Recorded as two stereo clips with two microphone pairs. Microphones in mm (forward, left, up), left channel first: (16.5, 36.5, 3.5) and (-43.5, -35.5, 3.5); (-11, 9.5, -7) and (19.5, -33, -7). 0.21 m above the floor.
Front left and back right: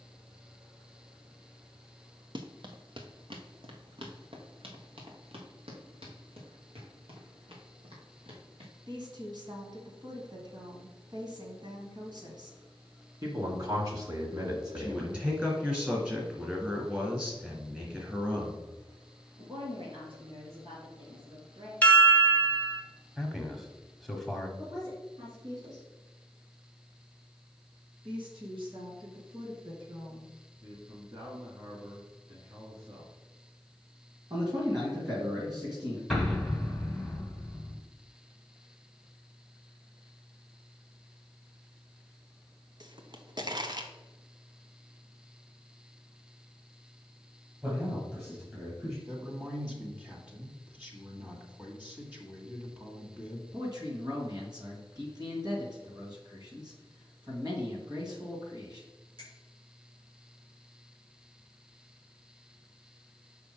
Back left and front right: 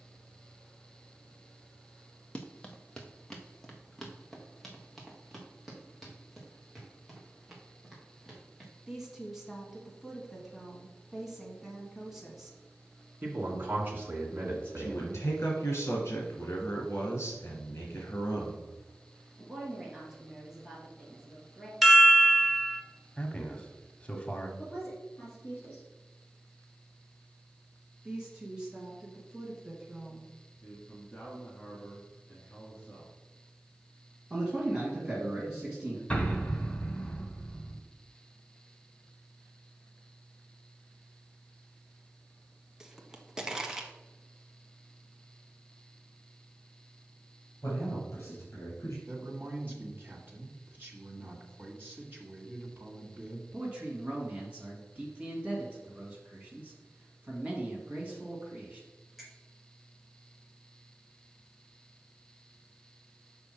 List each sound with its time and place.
2.4 s running footsteps: 165° right, 1.0 m; by 8.7 s 140° right, 4.5 m
8.9 s a woman speaking: 140° right, 1.6 m
13.2 s a man speaking: 95° right, 2.5 m
14.8 s a man speaking: 155° left, 3 m
19.4 s a woman speaking: 135° right, 3.5 m
21.8 s a chime: 20° left, 1.2 m
23.2 s a man speaking: 140° left, 1.0 m
24.6 s a woman speaking: 170° right, 3 m
28.0 s a woman speaking: 125° right, 3 m
30.6 s a man speaking: 165° right, 2 m
34.3 s a man speaking: 115° right, 2 m
36.1 s an explosion: 130° left, 1.4 m
42.8 s a pop: 130° right, 0.9 m
47.6 s a man speaking: 165° left, 4 m
49.1 s a man speaking: 65° right, 1.7 m
53.5 s a man speaking: 110° right, 2.5 m
59.2 s a finger snap: 140° right, 3.5 m